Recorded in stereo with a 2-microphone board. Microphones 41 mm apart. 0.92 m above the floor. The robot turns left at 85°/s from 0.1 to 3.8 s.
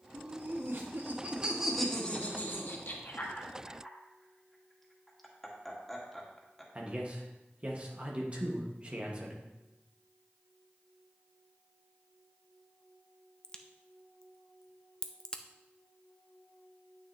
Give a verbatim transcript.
And yes, yes, I did too, she answered.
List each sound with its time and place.
0.1 s laughter: 40° right (ahead or behind), 1.7 m; by 6.7 s 5° left (ahead or behind), 1.7 m
6.8 s a man speaking: 30° right (ahead or behind), 1.4 m
13.4 s a crack: 25° left (ahead or behind), 0.5 m